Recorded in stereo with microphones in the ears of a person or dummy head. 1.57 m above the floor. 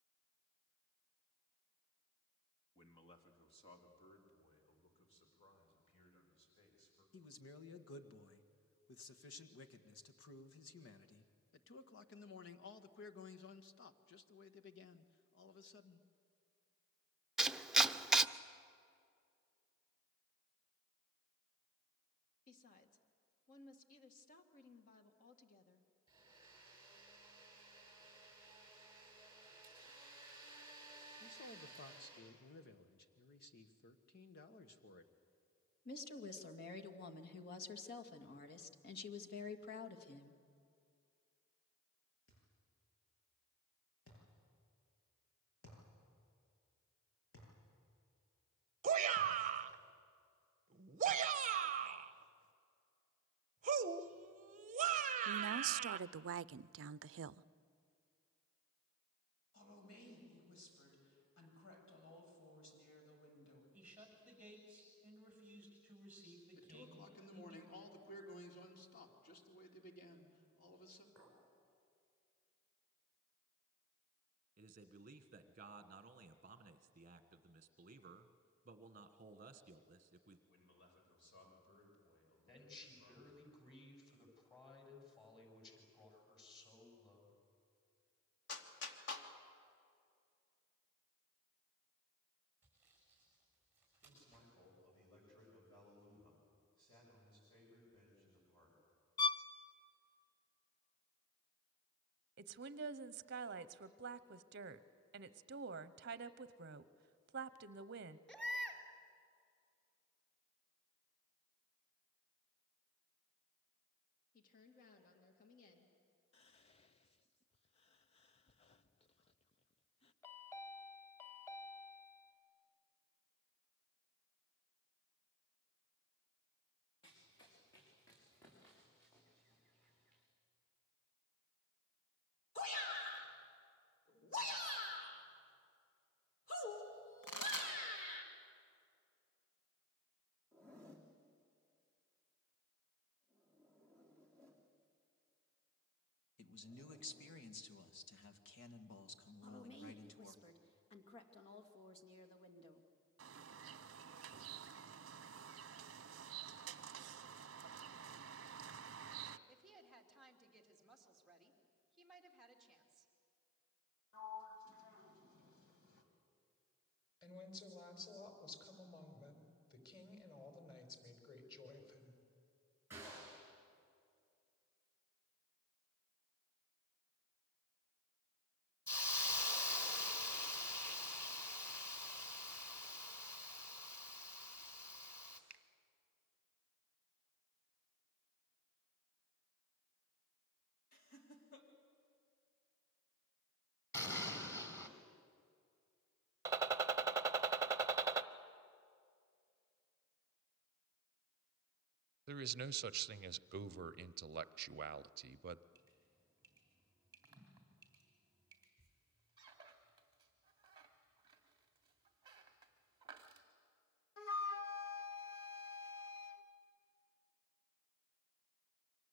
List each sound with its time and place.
2.8 s a man speaking: 25° left (ahead or behind), 2 m; by 7.0 s 35° left (ahead or behind), 6.5 m
7.1 s a man speaking: 75° left (ahead or behind), 1.5 m
11.5 s a man speaking: 75° left (ahead or behind), 1.6 m
17.4 s chopping: centre (ahead or behind), 0.7 m
22.5 s a woman speaking: 50° left (ahead or behind), 2 m
26.1 s a blender: 20° right (ahead or behind), 9.5 m
31.2 s a man speaking: 50° left (ahead or behind), 1.6 m
35.9 s a woman speaking: 60° left (ahead or behind), 2 m
42.3 s a thud: 80° left, 10 m
48.8 s a shout: 40° right (ahead or behind), 1.1 m
55.2 s a woman speaking: 75° right (ahead or behind), 0.5 m
59.5 s a woman speaking: 85° left, 7.5 m
63.7 s a man speaking: 10° right (ahead or behind), 6.5 m
66.5 s a man speaking: 55° left (ahead or behind), 3.5 m
71.2 s a clink: centre (ahead or behind), 5 m
74.6 s a man speaking: 45° right (ahead or behind), 1.5 m
80.5 s a man speaking: 75° left (ahead or behind), 8 m
82.5 s a man speaking: 25° left (ahead or behind), 8 m
88.5 s a clap: 70° left (ahead or behind), 2.5 m
92.6 s sawing: 10° right (ahead or behind), 7 m
94.0 s a man speaking: 20° left (ahead or behind), 8.5 m
99.2 s a violin: 20° left (ahead or behind), 0.7 m
102.4 s a woman speaking: 55° right (ahead or behind), 0.9 m
108.3 s a baby crying: 5° left (ahead or behind), 3 m
114.3 s a woman speaking: 55° left (ahead or behind), 2.5 m
116.3 s whispering: 30° left (ahead or behind), 0.8 m
120.2 s a chime: 15° left (ahead or behind), 1.3 m
127.0 s running footsteps: 25° left (ahead or behind), 5 m; by 130.2 s 5° left (ahead or behind), 8.5 m
132.6 s a shout: 45° left (ahead or behind), 4.5 m
137.2 s a pop: 65° left (ahead or behind), 5 m
140.5 s a zipper: 10° left (ahead or behind), 3 m
146.4 s a man speaking: 75° left (ahead or behind), 2 m
149.4 s a woman speaking: 30° left (ahead or behind), 2.5 m
153.2 s a bird: 70° right (ahead or behind), 0.8 m
159.5 s a woman speaking: centre (ahead or behind), 3 m
164.1 s a sliding door: 70° left (ahead or behind), 3.5 m
167.2 s a woman speaking: 25° left (ahead or behind), 5 m
172.9 s a gunshot: 10° right (ahead or behind), 8.5 m
178.9 s a hiss: 15° left (ahead or behind), 3 m
185.5 s a finger snap: 5° right (ahead or behind), 1.2 m
190.9 s laughter: 45° left (ahead or behind), 4 m
193.9 s an explosion: 15° left (ahead or behind), 3 m
196.4 s a gunshot: 15° right (ahead or behind), 0.9 m
202.3 s a man speaking: 60° right (ahead or behind), 0.6 m
205.8 s dripping: 20° right (ahead or behind), 3 m
208.8 s a squeak: 25° right (ahead or behind), 2 m
214.2 s a flute: 60° left (ahead or behind), 1.5 m